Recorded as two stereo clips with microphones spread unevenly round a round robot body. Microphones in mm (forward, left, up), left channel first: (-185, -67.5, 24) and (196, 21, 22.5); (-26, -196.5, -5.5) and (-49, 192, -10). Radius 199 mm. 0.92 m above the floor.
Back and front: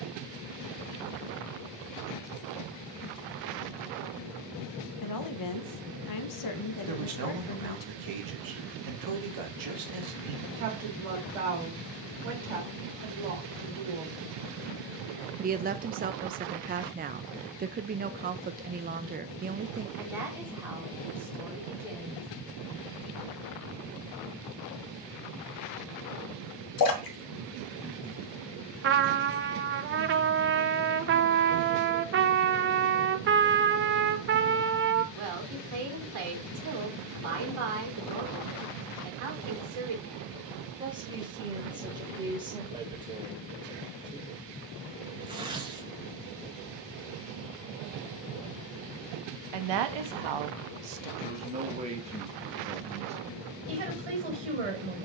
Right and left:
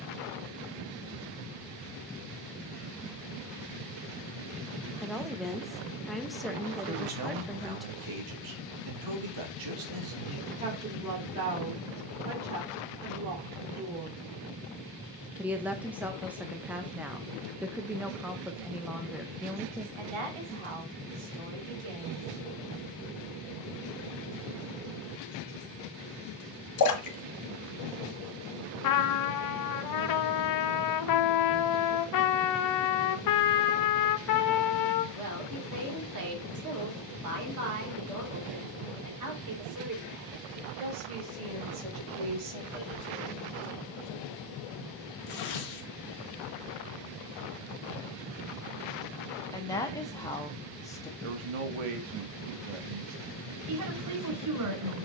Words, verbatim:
At all events, I am certain that There it was was no hard one for him about to... the cages, and Toby got just as near. Captain Blood bowed. I tapped and locked the door. But he had left himself no second path now. There could be no conflict any longer. The only thing... And that is how the story begins. Well, he played and played until, by and by, the door opened, and out came the serving man. Best be seen in such a case, and let the children return to it. And that is how the story. There was no way to improve that music. He had a playful humor in the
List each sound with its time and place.
5.0 s a woman speaking: 175° right, 1.1 m
6.9 s a man speaking: 55° left, 2.5 m
10.6 s a woman speaking: 25° left, 2.5 m
15.4 s a woman speaking: 15° left, 0.5 m
20.0 s a woman speaking: 95° left, 2.5 m
26.8 s a splash: 130° right, 1.7 m
28.8 s a trumpet: 45° right, 0.6 m
35.1 s a woman speaking: 45° left, 3.5 m
40.8 s a woman speaking: 90° left, 4 m
42.7 s tearing paper: 65° right, 1.8 m
49.5 s a woman speaking: 5° right, 1.2 m
51.2 s a man speaking: 85° left, 1.7 m
53.7 s a woman speaking: 40° left, 4.5 m